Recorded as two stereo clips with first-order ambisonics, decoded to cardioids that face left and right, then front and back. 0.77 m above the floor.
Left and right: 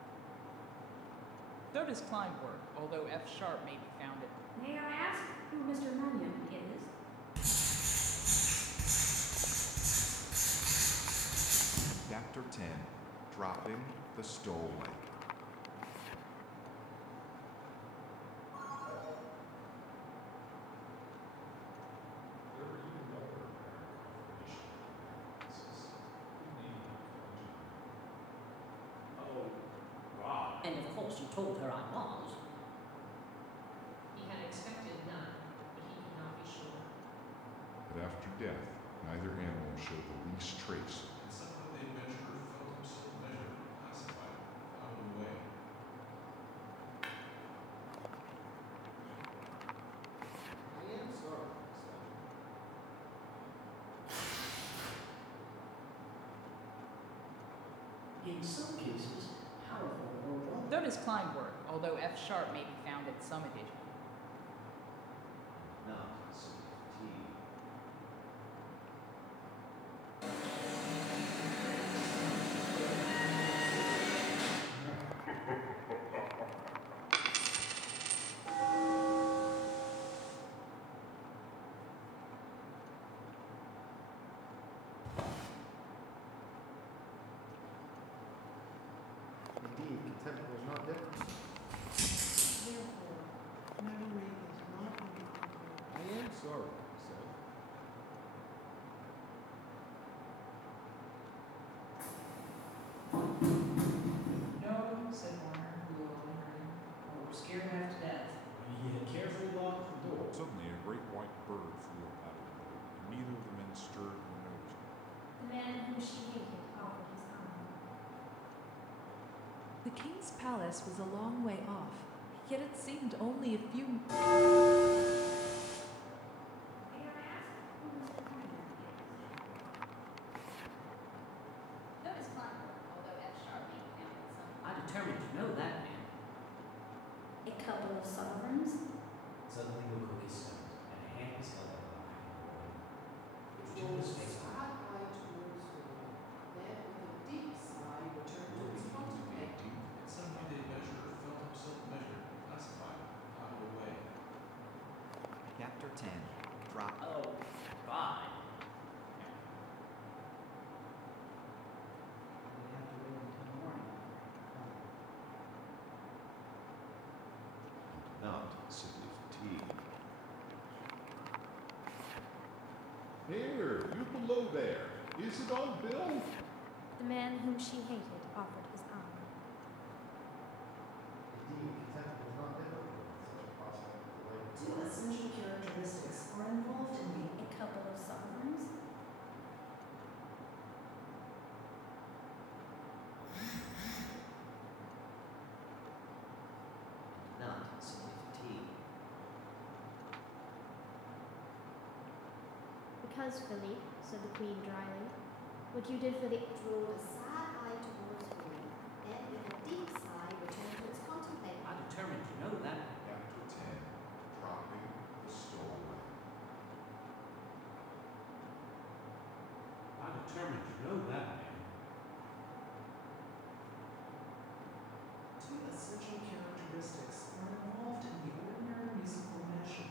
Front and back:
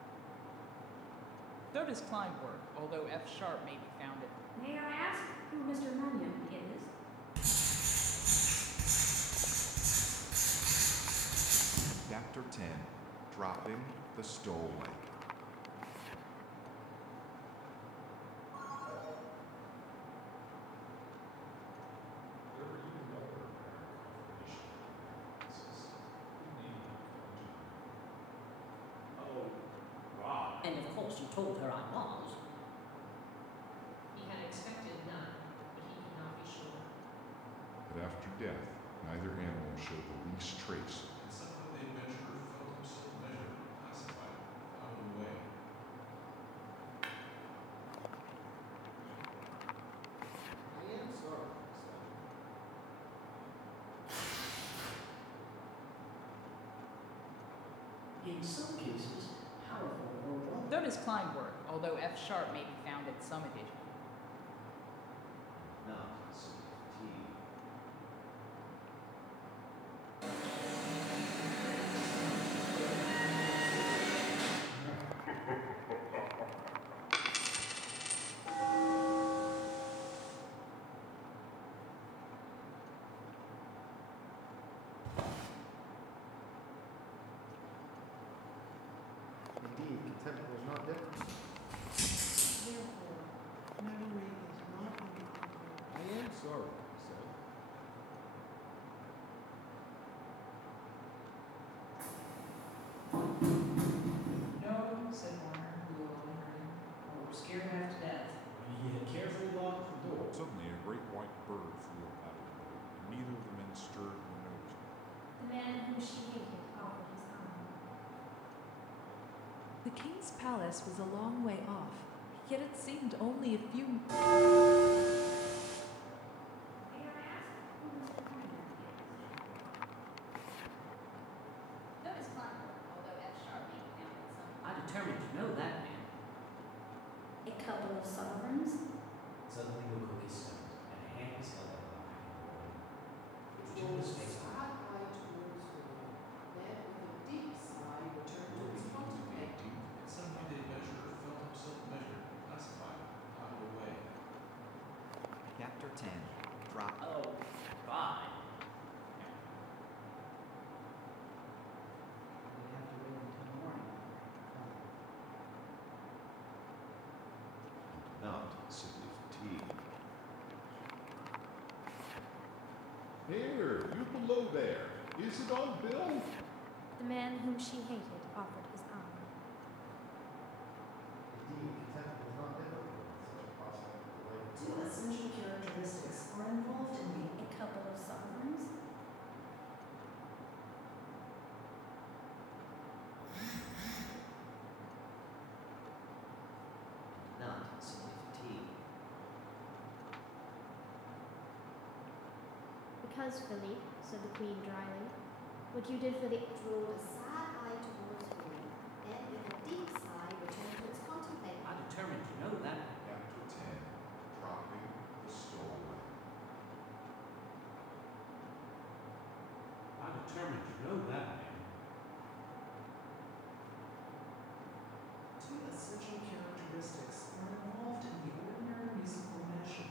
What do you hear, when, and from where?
1.7 s a woman speaking: 125° right, 0.5 m
4.6 s a woman speaking: 115° right, 1.3 m
7.4 s writing: 160° right, 2 m
12.1 s a man speaking: 150° left, 0.5 m
18.5 s a ringtone: 145° left, 2 m
22.5 s a man speaking: 150° right, 4.5 m
29.2 s a man speaking: 135° left, 1.6 m
30.6 s a man speaking: 5° right, 1.2 m
34.1 s a woman speaking: 25° right, 2.5 m
37.9 s a man speaking: 85° left, 0.7 m
41.2 s a man speaking: 75° left, 4 m
47.0 s breaking glass: 175° right, 0.8 m
50.7 s a man speaking: 165° right, 2 m
54.1 s tearing paper: 115° right, 4.5 m
58.2 s a man speaking: 120° right, 3.5 m
60.7 s a woman speaking: 55° right, 0.7 m
65.5 s a man speaking: 65° right, 4 m
70.2 s an alarm: 115° left, 1.3 m
74.7 s laughter: 30° left, 1.4 m
77.1 s a dropped coin: 80° right, 0.5 m
78.5 s a bell: 45° right, 3 m
85.0 s a drawer: 175° left, 0.9 m
89.6 s a man speaking: 160° right, 0.9 m
91.2 s tearing paper: 80° right, 3.5 m
92.6 s a woman speaking: 115° left, 0.9 m
95.9 s a man speaking: 25° right, 0.5 m
102.0 s knocking: 130° left, 4 m
104.6 s a woman speaking: 40° right, 3 m
108.5 s a man speaking: 115° left, 2 m
110.3 s a man speaking: 115° right, 0.5 m
115.4 s a woman speaking: 115° left, 4 m
119.8 s a woman speaking: 5° right, 0.6 m
124.1 s a bell: 145° left, 1.4 m
126.8 s a woman speaking: 150° left, 4 m
132.0 s a woman speaking: 110° left, 2 m
134.6 s a man speaking: 125° left, 1.1 m
137.5 s a woman speaking: 85° left, 1.9 m
139.5 s a man speaking: 70° left, 2.5 m
143.6 s a woman speaking: 5° right, 1.9 m
148.5 s a man speaking: 120° right, 1.6 m
150.0 s a man speaking: 130° left, 3 m
155.6 s a man speaking: 50° right, 0.6 m
157.0 s a man speaking: 145° left, 1.3 m
162.5 s a man speaking: 150° left, 1.8 m
167.9 s a man speaking: 100° right, 1.0 m
173.3 s a man speaking: 5° right, 0.7 m
177.0 s a woman speaking: 95° left, 0.5 m
181.3 s a man speaking: 130° right, 3.5 m
184.6 s a woman speaking: 65° right, 3.5 m
187.4 s a woman speaking: 120° left, 1.5 m
193.2 s a phone buzzing: 120° left, 2 m
197.1 s a man speaking: 60° left, 1.7 m
203.0 s a woman speaking: 50° left, 0.5 m
206.5 s a woman speaking: 60° left, 1.9 m
211.6 s a man speaking: 150° right, 1.4 m
213.0 s a man speaking: 105° left, 3 m
220.0 s a man speaking: 40° left, 1.4 m
225.4 s a woman speaking: 140° right, 4.5 m